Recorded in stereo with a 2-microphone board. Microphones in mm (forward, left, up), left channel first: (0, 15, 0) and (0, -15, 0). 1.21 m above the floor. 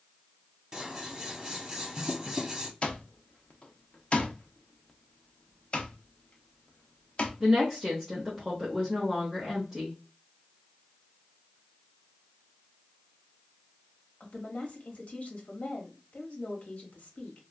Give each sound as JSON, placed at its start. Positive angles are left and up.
{"t": 0.7, "sound": "scissors", "side_deg": -20, "distance_m": 0.7}
{"t": 2.8, "sound": "an alarm clock", "side_deg": 45, "distance_m": 0.6}
{"t": 7.4, "sound": "a woman speaking", "side_deg": -10, "distance_m": 0.9}
{"t": 14.2, "sound": "a woman speaking", "side_deg": 55, "distance_m": 1.1}